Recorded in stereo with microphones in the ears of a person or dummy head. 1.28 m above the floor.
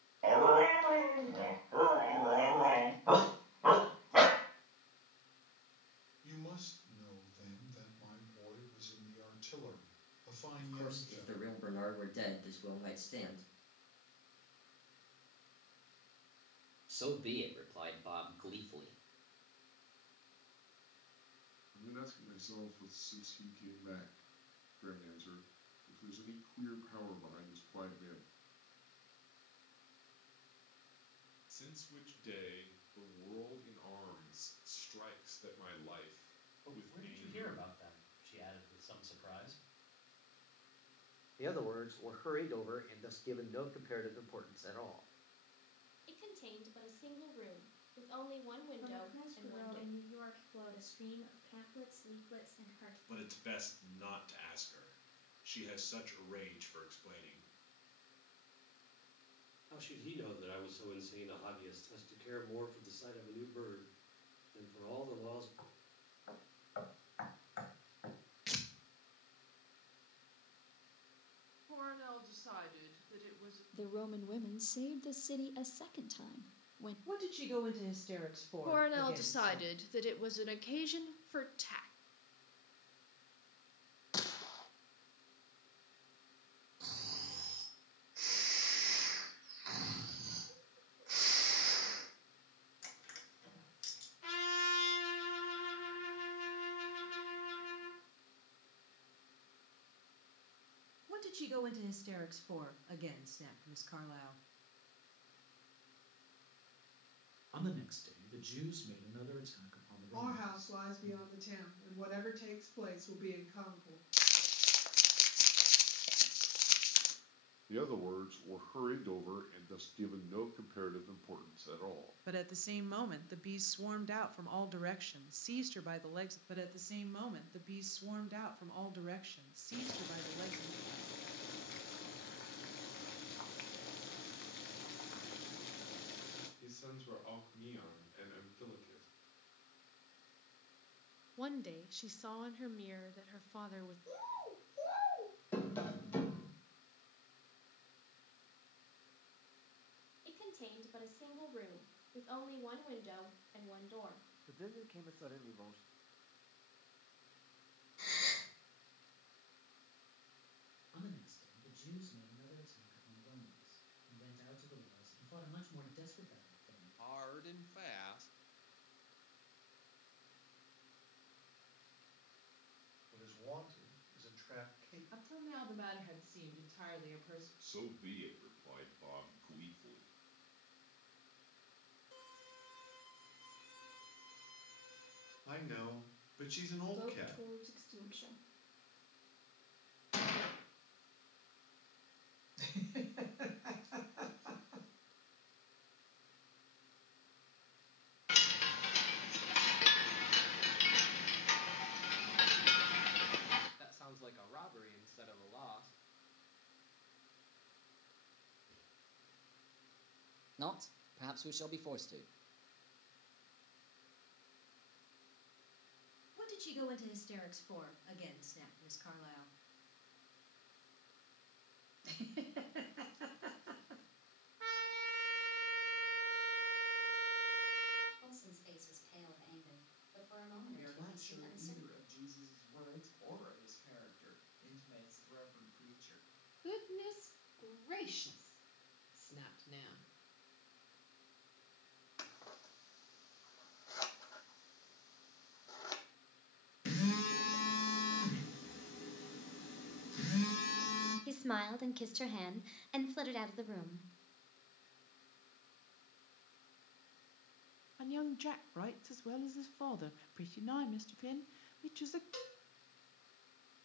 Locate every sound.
0.2 s a dog barking: 45° right (ahead or behind), 1.8 m; by 4.4 s centre (ahead or behind), 3 m
6.2 s a man speaking: 35° left (ahead or behind), 4.5 m
10.6 s a man speaking: 75° left (ahead or behind), 1.7 m
16.9 s a man speaking: 40° right (ahead or behind), 1.5 m
21.7 s a man speaking: 70° left (ahead or behind), 2 m
31.5 s a man speaking: 55° left (ahead or behind), 1.6 m
36.6 s a man speaking: 40° left (ahead or behind), 4.5 m
41.4 s a man speaking: 15° left (ahead or behind), 1.1 m
46.1 s a woman speaking: 35° left (ahead or behind), 1.8 m
48.8 s a woman speaking: 80° left, 1.7 m
53.1 s a man speaking: 60° left (ahead or behind), 2.5 m
59.7 s a man speaking: 35° left (ahead or behind), 4 m
65.6 s knocking: 65° left (ahead or behind), 1.7 m
68.5 s tearing paper: centre (ahead or behind), 0.8 m
71.7 s a woman speaking: 70° right (ahead or behind), 1.3 m
73.7 s a woman speaking: 25° left (ahead or behind), 0.5 m
77.1 s a woman speaking: centre (ahead or behind), 1.0 m
78.7 s a woman speaking: 40° left (ahead or behind), 0.6 m
84.1 s a gunshot: 25° left (ahead or behind), 0.7 m
86.8 s snoring: 65° right (ahead or behind), 1.8 m
92.8 s crushing: 65° left (ahead or behind), 3.5 m
94.2 s a trumpet: 45° left (ahead or behind), 2 m
101.1 s a woman speaking: 75° right (ahead or behind), 0.8 m
107.5 s a man speaking: 70° right (ahead or behind), 1.4 m
110.1 s a woman speaking: 25° left (ahead or behind), 2 m
114.1 s crumpling: 50° left (ahead or behind), 0.6 m
117.7 s a man speaking: 25° right (ahead or behind), 0.8 m
122.3 s a woman speaking: 70° right (ahead or behind), 0.6 m
126.5 s a woman speaking: 60° right (ahead or behind), 0.9 m
129.7 s boiling: 50° left (ahead or behind), 0.8 m
136.6 s a man speaking: 45° left (ahead or behind), 4 m
141.4 s a woman speaking: centre (ahead or behind), 0.6 m
144.1 s a bird: 30° left (ahead or behind), 3.5 m
145.5 s tapping: 10° left (ahead or behind), 1.4 m
150.2 s a woman speaking: 15° left (ahead or behind), 2 m
154.5 s a man speaking: 10° right (ahead or behind), 0.7 m
158.0 s a gasp: 65° left (ahead or behind), 3.5 m
160.9 s a man speaking: 65° left (ahead or behind), 1.6 m
167.0 s a woman speaking: 50° left (ahead or behind), 0.7 m
173.1 s a man speaking: 25° right (ahead or behind), 3 m
175.1 s a woman speaking: 50° right (ahead or behind), 1.4 m
177.6 s a man speaking: 55° right (ahead or behind), 1.2 m
182.1 s a violin: 85° left, 3 m
185.4 s a man speaking: 80° left, 2 m
186.9 s a woman speaking: 5° right (ahead or behind), 2.5 m
190.1 s a gunshot: 40° left (ahead or behind), 0.8 m
192.6 s a giggle: 15° right (ahead or behind), 2 m
198.3 s a chime: 40° left (ahead or behind), 0.6 m
203.8 s a man speaking: 10° left (ahead or behind), 1.5 m
208.7 s whispering: 80° right, 1.6 m
210.6 s a man speaking: 20° right (ahead or behind), 0.5 m
216.4 s a woman speaking: 80° left, 1.9 m
222.0 s a giggle: 65° right (ahead or behind), 1.4 m
224.6 s a trumpet: 65° right (ahead or behind), 1.0 m
228.2 s a woman speaking: 35° left (ahead or behind), 5 m
230.7 s a woman speaking: 80° left, 2.5 m
236.6 s a woman speaking: 35° left (ahead or behind), 1.2 m
242.2 s scissors: 20° left (ahead or behind), 0.8 m
246.8 s a phone buzzing: 75° left (ahead or behind), 2 m
251.3 s a woman speaking: 5° right (ahead or behind), 0.8 m
258.0 s a woman speaking: 70° left (ahead or behind), 0.5 m
262.3 s a cowbell: 5° left (ahead or behind), 3 m